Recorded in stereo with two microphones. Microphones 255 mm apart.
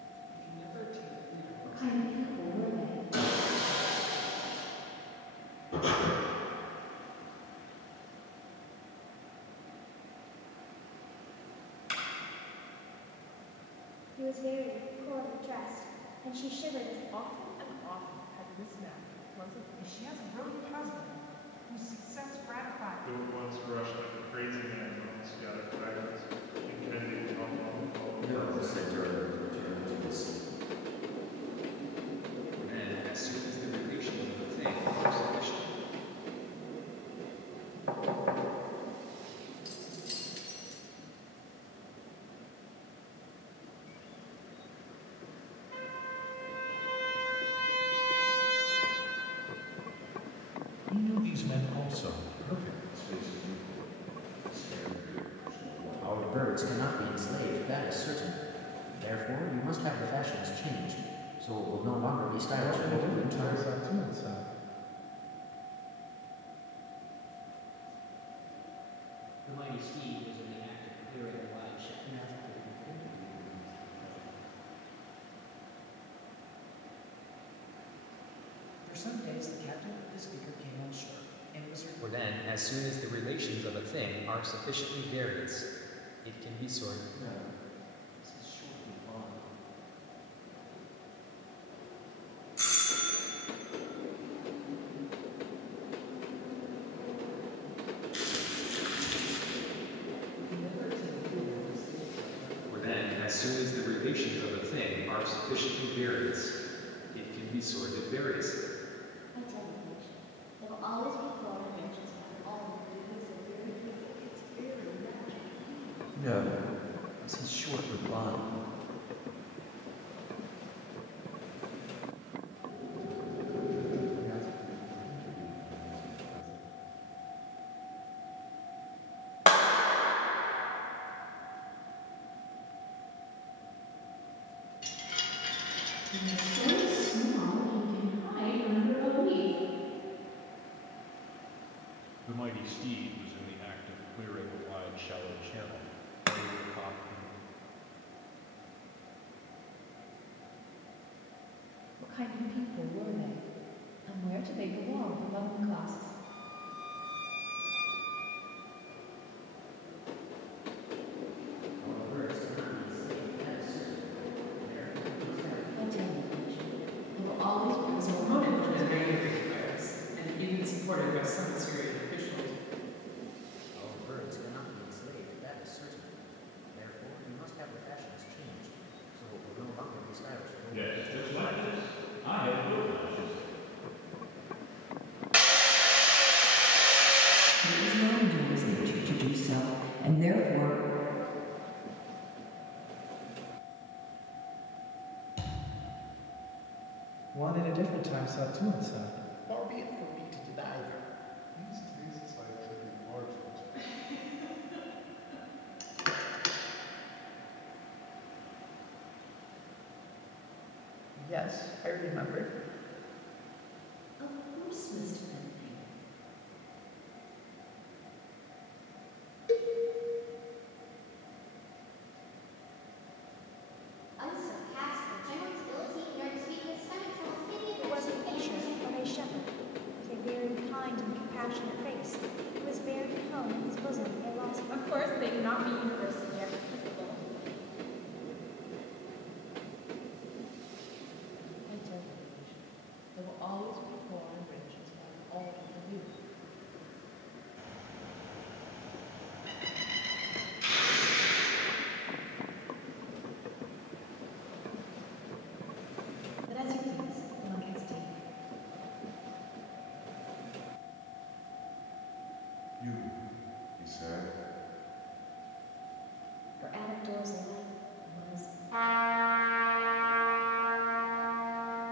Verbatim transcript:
看一只猴儿来了He was very poorly dressed, and she shivered as often and often had Miss Matthew pleasantly. She has a brilliant husband whose success gratified her. Who once rushed like a crazy man among the scattered fragments, intending to alone follow. No, said Gerda, returning to the sea. And as soon as the relations of the thing were sufficient. He knew these men also, perfect space of viewport, standard. Our birds cannot be enslaved, that is certain. Therefore, we must have the fashions changed, so it will no longer be stylish for the winter. The mighty steed was in the act of clearing a wide shaft. For some days the captain of the Speaker came on shore, and it was For then, as soon as the relations of a thing are sufficiently various, it can be sorted. No, this is shortly on. For then, as soon as the relations of a thing are sufficiently various, it can be sorted variously. I tell you, Mitch, there will always be foreign relations about all the goodness of very people. It's very magic. No, this is short with Bonnie. So small he can hide under a leaf. The mighty steed was in the act of clearing a wide, shallow channel, over the top of the... What kind of people were they? And where did they belong among the classes? Our birds cannot be enslaved, that is certain. Therefore, we must have... I tell you, Mitch, there will always be... It was promoted from the Naivete class, and even supported by some Syrian officials. Our birds cannot be enslaved, that is certain. Therefore, we must have the fashions changed, so it will no longer be stylish. Yes, just like this. I have built one, she said. It was not until his nature to do so, and therefore... One at a different time saw two inside. Far be it from me to deny that. These tastes I attribute largely to. Yes, I remember. Of course, Mister Bentley. Unsurpassed for general ability, nor sweetness, stomach trouble, fitting It was a picture of a shepherd, with a very kind and compassionate face, who was bearing home in his bosom a lost... Of course, they cannot be universally applicable. I tell you, there will always be foreign relations about all people do. But as you please, no one can stay here. You, he said. For out of doors life was...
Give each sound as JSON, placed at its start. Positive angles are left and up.
{"t": 0.3, "sound": "a man speaking", "side_deg": 45, "distance_m": 3.5}
{"t": 1.6, "sound": "a woman speaking", "side_deg": 60, "distance_m": 2.5}
{"t": 3.1, "sound": "sawing", "side_deg": 85, "distance_m": 3.5}
{"t": 5.7, "sound": "breathing", "side_deg": 55, "distance_m": 1.6}
{"t": 11.9, "sound": "a clap", "side_deg": -35, "distance_m": 3.5}
{"t": 14.2, "sound": "a woman speaking", "side_deg": -20, "distance_m": 1.1}
{"t": 17.1, "sound": "a woman speaking", "side_deg": 10, "distance_m": 1.1}
{"t": 19.8, "sound": "a woman speaking", "side_deg": -5, "distance_m": 1.9}
{"t": 23.1, "sound": "a man speaking", "side_deg": 65, "distance_m": 3.0}
{"t": 28.2, "sound": "a man speaking", "side_deg": 55, "distance_m": 2.0}
{"t": 32.6, "sound": "a man speaking", "side_deg": -45, "distance_m": 2.0}
{"t": 34.6, "sound": "knocking", "side_deg": -50, "distance_m": 0.9}
{"t": 39.6, "sound": "keys jangling", "side_deg": 55, "distance_m": 1.6}
{"t": 45.7, "sound": "a trumpet", "side_deg": -60, "distance_m": 1.4}
{"t": 50.9, "sound": "a man speaking", "side_deg": 25, "distance_m": 1.2}
{"t": 52.9, "sound": "a man speaking", "side_deg": -5, "distance_m": 3.5}
{"t": 56.0, "sound": "a man speaking", "side_deg": -20, "distance_m": 1.7}
{"t": 62.6, "sound": "a man speaking", "side_deg": 10, "distance_m": 1.0}
{"t": 69.5, "sound": "a man speaking", "side_deg": 15, "distance_m": 2.5}
{"t": 72.0, "sound": "a man speaking", "side_deg": -25, "distance_m": 3.0}
{"t": 78.9, "sound": "a man speaking", "side_deg": 35, "distance_m": 1.4}
{"t": 82.0, "sound": "a man speaking", "side_deg": -15, "distance_m": 0.9}
{"t": 87.1, "sound": "a woman speaking", "side_deg": 15, "distance_m": 1.9}
{"t": 92.6, "sound": "a doorbell", "side_deg": 10, "distance_m": 1.8}
{"t": 98.1, "sound": "crumpling", "side_deg": 55, "distance_m": 1.4}
{"t": 100.4, "sound": "a man speaking", "side_deg": -15, "distance_m": 2.5}
{"t": 102.7, "sound": "a man speaking", "side_deg": 10, "distance_m": 3.0}
{"t": 109.3, "sound": "a woman speaking", "side_deg": 20, "distance_m": 3.0}
{"t": 112.8, "sound": "a woman speaking", "side_deg": 20, "distance_m": 3.0}
{"t": 114.2, "sound": "a woman speaking", "side_deg": 40, "distance_m": 2.5}
{"t": 116.2, "sound": "a woman speaking", "side_deg": 10, "distance_m": 1.3}
{"t": 122.7, "sound": "boiling", "side_deg": -45, "distance_m": 2.0}
{"t": 124.1, "sound": "a man speaking", "side_deg": -25, "distance_m": 1.8}
{"t": 129.5, "sound": "a clap", "side_deg": 25, "distance_m": 0.9}
{"t": 134.8, "sound": "a chime", "side_deg": 30, "distance_m": 0.6}
{"t": 136.1, "sound": "a woman speaking", "side_deg": 45, "distance_m": 3.5}
{"t": 142.2, "sound": "a man speaking", "side_deg": -5, "distance_m": 1.2}
{"t": 146.3, "sound": "chopping", "side_deg": -55, "distance_m": 0.6}
{"t": 152.0, "sound": "a woman speaking", "side_deg": -30, "distance_m": 1.1}
{"t": 156.2, "sound": "a violin", "side_deg": -20, "distance_m": 3.5}
{"t": 161.8, "sound": "a man speaking", "side_deg": 25, "distance_m": 3.0}
{"t": 165.8, "sound": "a woman speaking", "side_deg": -45, "distance_m": 2.5}
{"t": 167.8, "sound": "a woman speaking", "side_deg": 55, "distance_m": 3.0}
{"t": 173.7, "sound": "a man speaking", "side_deg": 15, "distance_m": 1.4}
{"t": 180.7, "sound": "a man speaking", "side_deg": 45, "distance_m": 2.0}
{"t": 185.3, "sound": "hammering", "side_deg": -5, "distance_m": 0.9}
{"t": 187.6, "sound": "a woman speaking", "side_deg": -40, "distance_m": 2.5}
{"t": 195.4, "sound": "a thud", "side_deg": 35, "distance_m": 2.0}
{"t": 197.3, "sound": "a man speaking", "side_deg": 35, "distance_m": 1.2}
{"t": 199.5, "sound": "a man speaking", "side_deg": 35, "distance_m": 1.0}
{"t": 201.6, "sound": "a man speaking", "side_deg": 0, "distance_m": 2.5}
{"t": 203.7, "sound": "a giggle", "side_deg": 50, "distance_m": 2.5}
{"t": 205.8, "sound": "crushing", "side_deg": 75, "distance_m": 0.9}
{"t": 211.2, "sound": "a man speaking", "side_deg": 5, "distance_m": 1.1}
{"t": 214.2, "sound": "a woman speaking", "side_deg": 70, "distance_m": 3.5}
{"t": 219.5, "sound": "a cowbell", "side_deg": 60, "distance_m": 1.1}
{"t": 224.2, "sound": "a woman speaking", "side_deg": -15, "distance_m": 2.5}
{"t": 227.8, "sound": "a woman speaking", "side_deg": 0, "distance_m": 1.0}
{"t": 234.7, "sound": "a woman speaking", "side_deg": 0, "distance_m": 1.5}
{"t": 241.7, "sound": "a woman speaking", "side_deg": 35, "distance_m": 1.2}
{"t": 247.6, "sound": "a bird", "side_deg": -10, "distance_m": 0.6}
{"t": 250.6, "sound": "tearing paper", "side_deg": -35, "distance_m": 3.0}
{"t": 256.5, "sound": "a woman speaking", "side_deg": -35, "distance_m": 1.4}
{"t": 262.8, "sound": "a man speaking", "side_deg": -35, "distance_m": 2.0}
{"t": 266.6, "sound": "a woman speaking", "side_deg": -25, "distance_m": 1.2}
{"t": 268.7, "sound": "a trumpet", "side_deg": -25, "distance_m": 2.0}